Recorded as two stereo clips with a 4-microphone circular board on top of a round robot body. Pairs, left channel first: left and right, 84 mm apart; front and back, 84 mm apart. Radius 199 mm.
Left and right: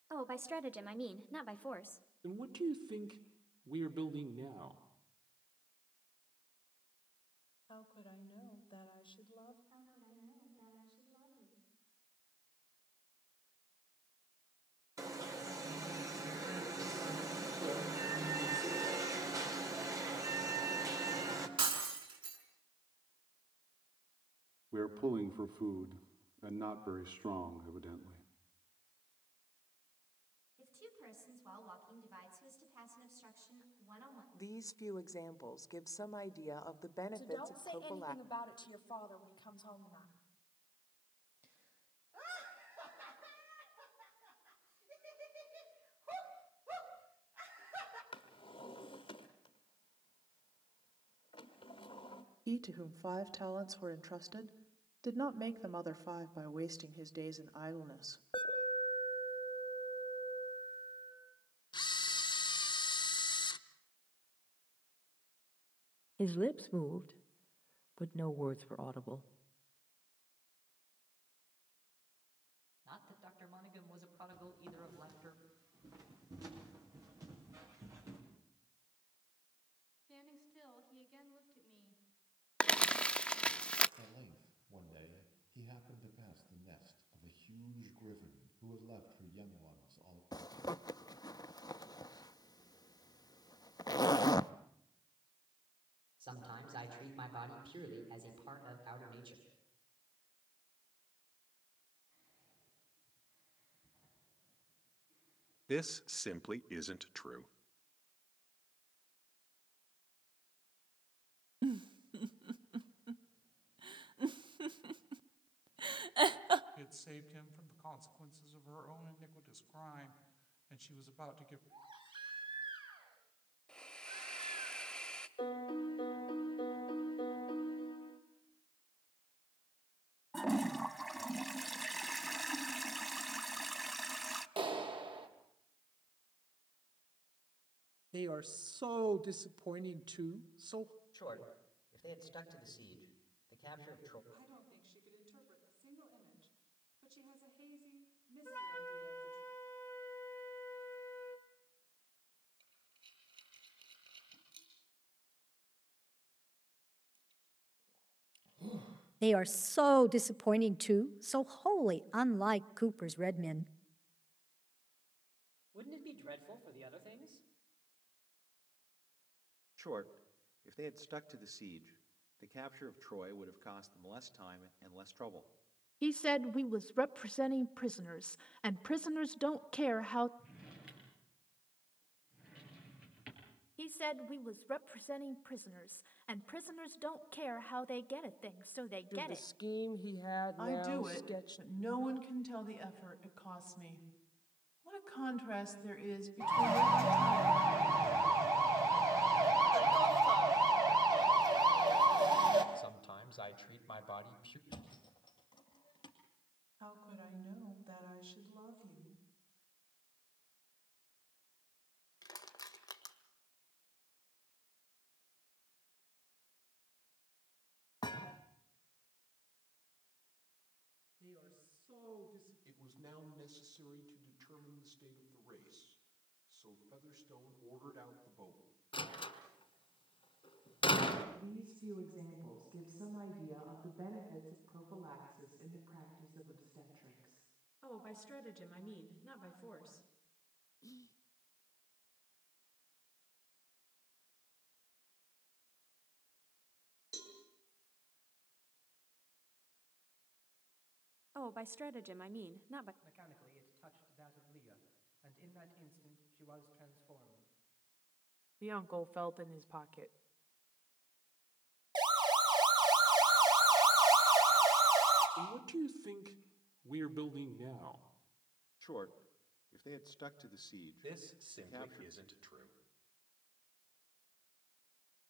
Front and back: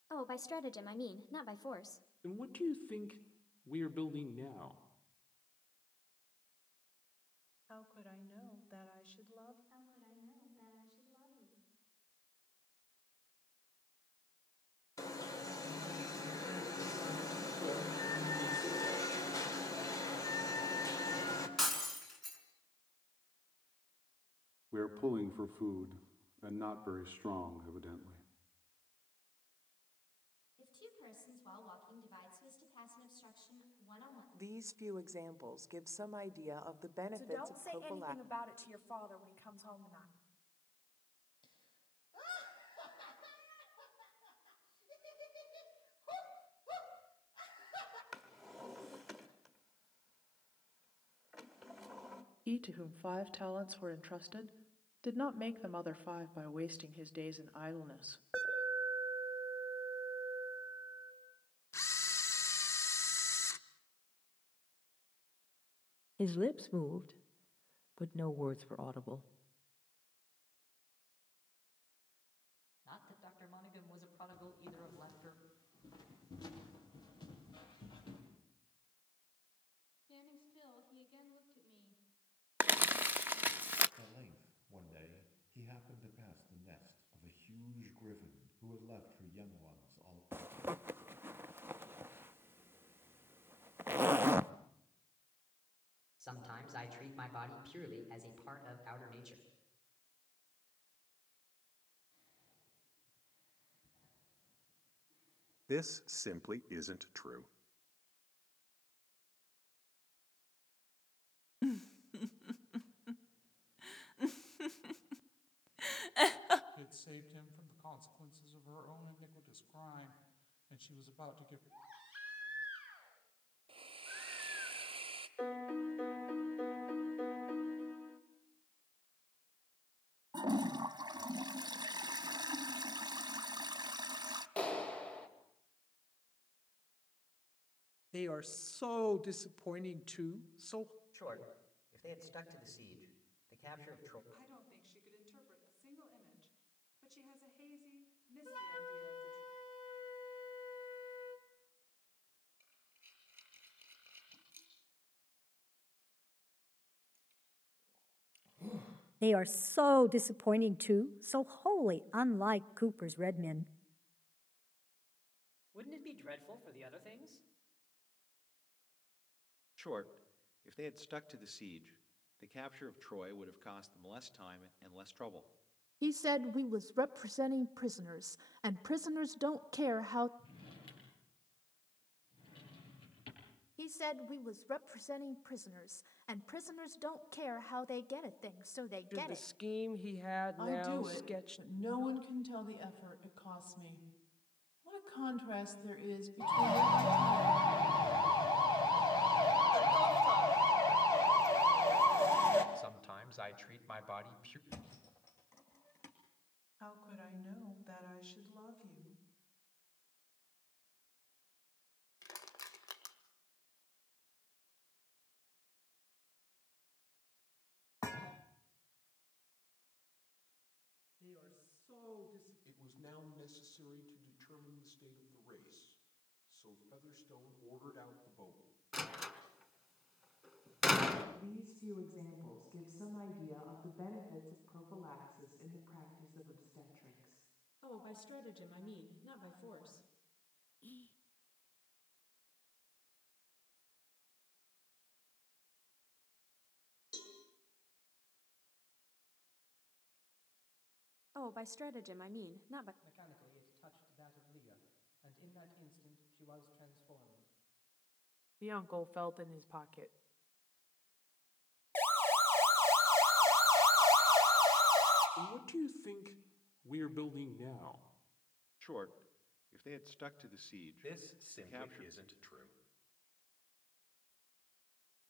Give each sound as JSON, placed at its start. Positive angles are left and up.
{"t": 0.1, "sound": "a woman speaking", "azimuth_deg": -45, "distance_m": 2.0}
{"t": 2.2, "sound": "a man speaking", "azimuth_deg": -70, "distance_m": 1.6}
{"t": 7.7, "sound": "a woman speaking", "azimuth_deg": 80, "distance_m": 3.5}
{"t": 9.7, "sound": "a woman speaking", "azimuth_deg": -95, "distance_m": 5.0}
{"t": 15.0, "sound": "an alarm", "azimuth_deg": -45, "distance_m": 3.5}
{"t": 21.6, "sound": "breaking glass", "azimuth_deg": -90, "distance_m": 5.5}
{"t": 24.7, "sound": "a man speaking", "azimuth_deg": -115, "distance_m": 1.5}
{"t": 30.6, "sound": "a woman speaking", "azimuth_deg": -30, "distance_m": 7.5}
{"t": 34.3, "sound": "a woman speaking", "azimuth_deg": 130, "distance_m": 1.1}
{"t": 37.1, "sound": "a woman speaking", "azimuth_deg": 65, "distance_m": 3.0}
{"t": 41.4, "sound": "laughter", "azimuth_deg": -25, "distance_m": 6.0}
{"t": 48.1, "sound": "a drawer", "azimuth_deg": 90, "distance_m": 1.8}
{"t": 52.5, "sound": "a woman speaking", "azimuth_deg": -110, "distance_m": 1.6}
{"t": 58.3, "sound": "an alarm", "azimuth_deg": 80, "distance_m": 4.0}
{"t": 61.7, "sound": "a camera shutter", "azimuth_deg": 60, "distance_m": 0.6}
{"t": 66.2, "sound": "a woman speaking", "azimuth_deg": 50, "distance_m": 1.0}
{"t": 72.8, "sound": "a man speaking", "azimuth_deg": -45, "distance_m": 5.5}
{"t": 74.3, "sound": "footsteps", "azimuth_deg": -50, "distance_m": 8.0}
{"t": 80.1, "sound": "a woman speaking", "azimuth_deg": 5, "distance_m": 4.5}
{"t": 82.6, "sound": "crumpling", "azimuth_deg": 150, "distance_m": 1.2}
{"t": 84.0, "sound": "a man speaking", "azimuth_deg": -115, "distance_m": 4.5}
{"t": 90.3, "sound": "a zipper", "azimuth_deg": 120, "distance_m": 0.7}
{"t": 96.2, "sound": "a man speaking", "azimuth_deg": -95, "distance_m": 4.5}
{"t": 102.1, "sound": "whispering", "azimuth_deg": -25, "distance_m": 6.5}
{"t": 105.7, "sound": "a man speaking", "azimuth_deg": 175, "distance_m": 0.7}
{"t": 111.6, "sound": "a giggle", "azimuth_deg": -85, "distance_m": 0.8}
{"t": 116.8, "sound": "a woman speaking", "azimuth_deg": 0, "distance_m": 3.5}
{"t": 121.7, "sound": "a baby crying", "azimuth_deg": -100, "distance_m": 9.5}
{"t": 123.7, "sound": "a hiss", "azimuth_deg": 170, "distance_m": 0.6}
{"t": 125.4, "sound": "a piano", "azimuth_deg": 75, "distance_m": 2.5}
{"t": 130.3, "sound": "a toilet flushing", "azimuth_deg": 180, "distance_m": 1.3}
{"t": 134.6, "sound": "a clap", "azimuth_deg": -75, "distance_m": 2.5}
{"t": 138.1, "sound": "a woman speaking", "azimuth_deg": -85, "distance_m": 1.3}
{"t": 141.1, "sound": "a man speaking", "azimuth_deg": 55, "distance_m": 4.5}
{"t": 144.3, "sound": "a woman speaking", "azimuth_deg": -90, "distance_m": 7.0}
{"t": 148.4, "sound": "a flute", "azimuth_deg": 25, "distance_m": 2.5}
{"t": 152.6, "sound": "breathing", "azimuth_deg": -110, "distance_m": 7.0}
{"t": 159.2, "sound": "a woman speaking", "azimuth_deg": 180, "distance_m": 0.7}
{"t": 165.7, "sound": "a man speaking", "azimuth_deg": -90, "distance_m": 3.5}
{"t": 169.8, "sound": "a man speaking", "azimuth_deg": -95, "distance_m": 1.4}
{"t": 176.0, "sound": "a woman speaking", "azimuth_deg": 165, "distance_m": 0.7}
{"t": 180.4, "sound": "a drawer", "azimuth_deg": -10, "distance_m": 6.0}
{"t": 183.8, "sound": "a woman speaking", "azimuth_deg": 35, "distance_m": 1.4}
{"t": 189.1, "sound": "a woman speaking", "azimuth_deg": 85, "distance_m": 1.1}
{"t": 190.6, "sound": "a woman speaking", "azimuth_deg": 10, "distance_m": 4.5}
{"t": 196.4, "sound": "a siren", "azimuth_deg": -30, "distance_m": 6.5}
{"t": 202.8, "sound": "a man speaking", "azimuth_deg": 80, "distance_m": 3.0}
{"t": 204.7, "sound": "a thud", "azimuth_deg": 60, "distance_m": 2.0}
{"t": 206.8, "sound": "a woman speaking", "azimuth_deg": -80, "distance_m": 5.0}
{"t": 212.2, "sound": "crushing", "azimuth_deg": 50, "distance_m": 1.8}
{"t": 218.0, "sound": "a thud", "azimuth_deg": 55, "distance_m": 3.0}
{"t": 221.2, "sound": "a woman speaking", "azimuth_deg": -65, "distance_m": 8.5}
{"t": 222.7, "sound": "a man speaking", "azimuth_deg": -45, "distance_m": 5.0}
{"t": 228.9, "sound": "a door slam", "azimuth_deg": 90, "distance_m": 3.0}
{"t": 231.3, "sound": "a woman speaking", "azimuth_deg": -60, "distance_m": 6.0}
{"t": 237.8, "sound": "a woman speaking", "azimuth_deg": 5, "distance_m": 8.0}
{"t": 240.8, "sound": "whispering", "azimuth_deg": 60, "distance_m": 0.9}
{"t": 247.1, "sound": "a cowbell", "azimuth_deg": -40, "distance_m": 6.5}
{"t": 251.3, "sound": "a woman speaking", "azimuth_deg": -145, "distance_m": 1.1}
{"t": 253.0, "sound": "a man speaking", "azimuth_deg": -20, "distance_m": 5.0}
{"t": 258.6, "sound": "a woman speaking", "azimuth_deg": -135, "distance_m": 1.1}
{"t": 261.9, "sound": "a siren", "azimuth_deg": -65, "distance_m": 2.5}
{"t": 265.4, "sound": "a man speaking", "azimuth_deg": -50, "distance_m": 2.0}
{"t": 268.8, "sound": "a man speaking", "azimuth_deg": 75, "distance_m": 1.3}
{"t": 271.0, "sound": "a man speaking", "azimuth_deg": -70, "distance_m": 3.0}